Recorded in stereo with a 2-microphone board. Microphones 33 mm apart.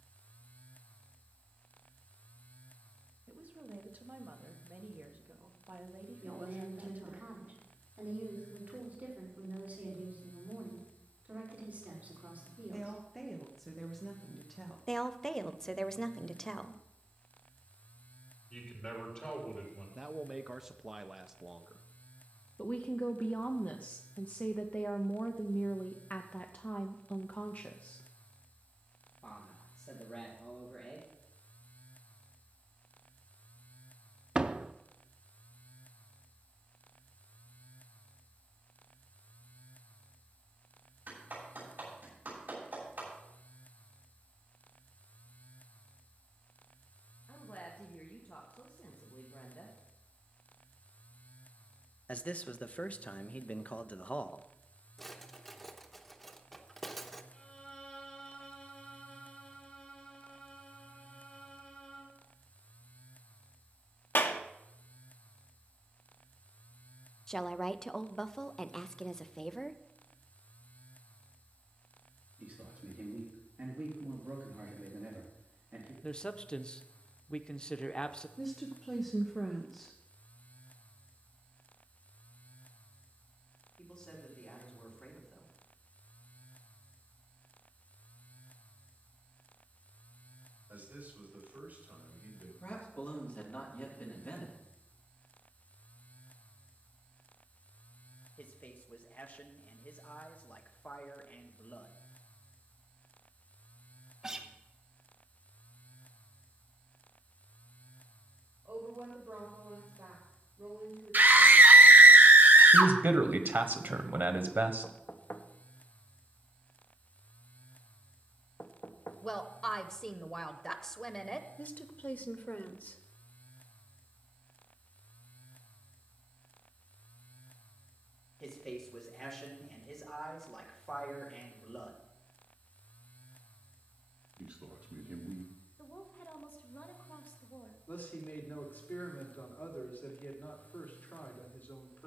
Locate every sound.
3.3 s a woman speaking: 60° right (ahead or behind), 1.3 m
6.2 s a woman speaking: 55° right (ahead or behind), 5 m
12.7 s a woman speaking: 5° left (ahead or behind), 1.1 m
14.9 s a woman speaking: 15° left (ahead or behind), 0.6 m
18.5 s a man speaking: 25° left (ahead or behind), 4 m
19.9 s a man speaking: 15° right (ahead or behind), 0.5 m
22.6 s a woman speaking: 45° left (ahead or behind), 0.6 m
29.2 s a man speaking: 25° left (ahead or behind), 2.5 m
34.4 s a door slam: 35° right (ahead or behind), 0.5 m
41.1 s a clap: 65° right (ahead or behind), 7 m
47.3 s a woman speaking: 50° left (ahead or behind), 1.4 m
52.1 s a man speaking: 35° left (ahead or behind), 0.6 m
55.0 s a drawer: centre (ahead or behind), 0.8 m
57.3 s a violin: 25° left (ahead or behind), 3.5 m
64.2 s a clap: 75° left (ahead or behind), 0.8 m
67.3 s a woman speaking: 15° left (ahead or behind), 0.6 m
72.4 s a man speaking: 55° right (ahead or behind), 3 m
76.0 s a man speaking: 25° left (ahead or behind), 0.7 m
78.4 s a woman speaking: centre (ahead or behind), 0.9 m
83.8 s a man speaking: 25° left (ahead or behind), 3.5 m
90.7 s a man speaking: 60° right (ahead or behind), 7.5 m
92.6 s a man speaking: 55° left (ahead or behind), 3 m
98.4 s a man speaking: 50° left (ahead or behind), 1.3 m
104.2 s a guitar: 20° right (ahead or behind), 1.1 m
108.7 s a woman speaking: 85° right, 7 m
111.1 s a scream: 70° right (ahead or behind), 1.6 m
112.7 s a man speaking: 65° right (ahead or behind), 1.1 m
114.8 s knocking: 55° left (ahead or behind), 0.7 m
119.2 s a woman speaking: 15° left (ahead or behind), 0.7 m
121.6 s a woman speaking: 55° left (ahead or behind), 0.9 m
128.4 s a man speaking: 10° left (ahead or behind), 3 m
134.4 s a man speaking: 60° right (ahead or behind), 1.0 m
135.8 s a woman speaking: 55° left (ahead or behind), 1.6 m
137.9 s a man speaking: 70° left (ahead or behind), 3.5 m